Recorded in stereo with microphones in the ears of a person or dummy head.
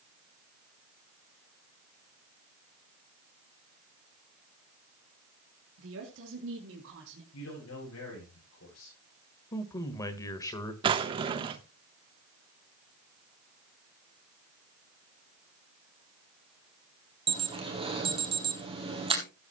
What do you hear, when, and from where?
5.8 s a woman speaking: 80° right, 3.5 m; by 7.2 s 65° right (ahead or behind), 2.5 m
7.3 s a man speaking: 85° left, 9 m
9.5 s a man speaking: 25° left (ahead or behind), 1.6 m
10.8 s a drawer: 30° right (ahead or behind), 1.0 m
17.3 s an alarm: 25° right (ahead or behind), 2 m